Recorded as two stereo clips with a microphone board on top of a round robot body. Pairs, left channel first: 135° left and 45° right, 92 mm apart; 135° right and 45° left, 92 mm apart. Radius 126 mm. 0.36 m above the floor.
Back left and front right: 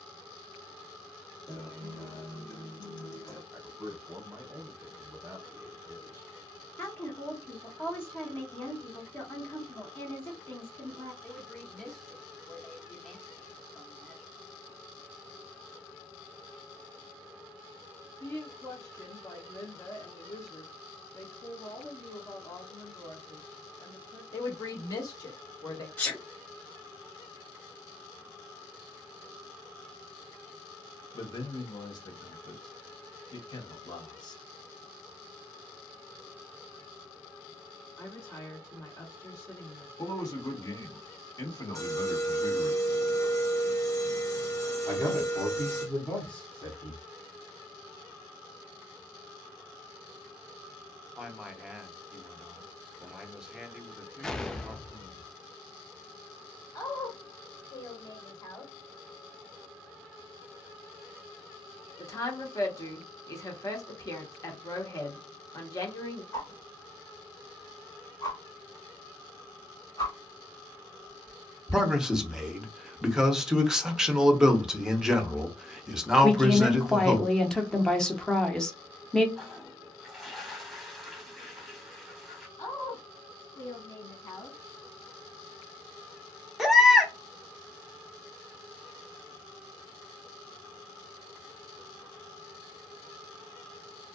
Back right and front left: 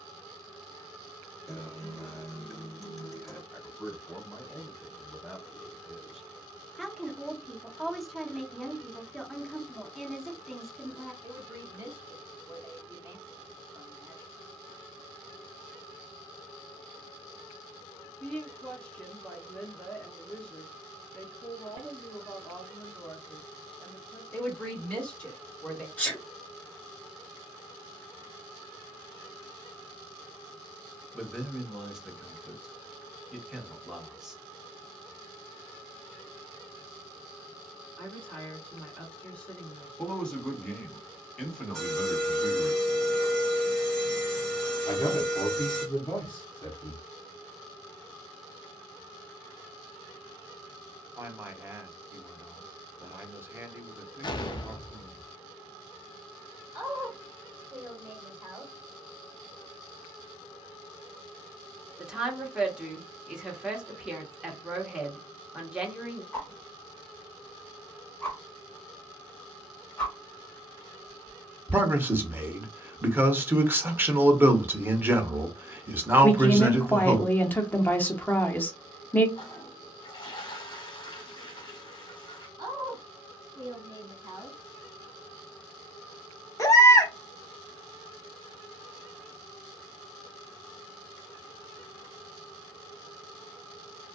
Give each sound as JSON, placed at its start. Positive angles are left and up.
{"t": 1.5, "sound": "a guitar", "azimuth_deg": 135, "distance_m": 2.0}
{"t": 3.5, "sound": "a man speaking", "azimuth_deg": -35, "distance_m": 1.0}
{"t": 6.8, "sound": "a woman speaking", "azimuth_deg": 140, "distance_m": 1.2}
{"t": 11.2, "sound": "a woman speaking", "azimuth_deg": 45, "distance_m": 1.2}
{"t": 18.2, "sound": "a woman speaking", "azimuth_deg": 155, "distance_m": 0.9}
{"t": 24.3, "sound": "a woman speaking", "azimuth_deg": 155, "distance_m": 1.8}
{"t": 26.0, "sound": "a sneeze", "azimuth_deg": 170, "distance_m": 1.1}
{"t": 31.1, "sound": "a man speaking", "azimuth_deg": 130, "distance_m": 1.2}
{"t": 38.0, "sound": "a woman speaking", "azimuth_deg": 155, "distance_m": 1.7}
{"t": 40.0, "sound": "a man speaking", "azimuth_deg": 150, "distance_m": 1.6}
{"t": 41.8, "sound": "an alarm", "azimuth_deg": 140, "distance_m": 1.3}
{"t": 44.9, "sound": "a man speaking", "azimuth_deg": -155, "distance_m": 1.4}
{"t": 51.2, "sound": "a man speaking", "azimuth_deg": 25, "distance_m": 0.8}
{"t": 54.2, "sound": "an explosion", "azimuth_deg": -145, "distance_m": 0.5}
{"t": 56.7, "sound": "a woman speaking", "azimuth_deg": 110, "distance_m": 2.0}
{"t": 62.0, "sound": "a woman speaking", "azimuth_deg": 120, "distance_m": 1.3}
{"t": 66.3, "sound": "a whoosh", "azimuth_deg": 160, "distance_m": 1.8}
{"t": 71.7, "sound": "a man speaking", "azimuth_deg": 30, "distance_m": 0.9}
{"t": 76.2, "sound": "a woman speaking", "azimuth_deg": -155, "distance_m": 1.0}
{"t": 79.4, "sound": "a toilet flushing", "azimuth_deg": -135, "distance_m": 1.3}
{"t": 82.6, "sound": "a woman speaking", "azimuth_deg": 85, "distance_m": 1.5}
{"t": 86.6, "sound": "a baby crying", "azimuth_deg": -130, "distance_m": 1.0}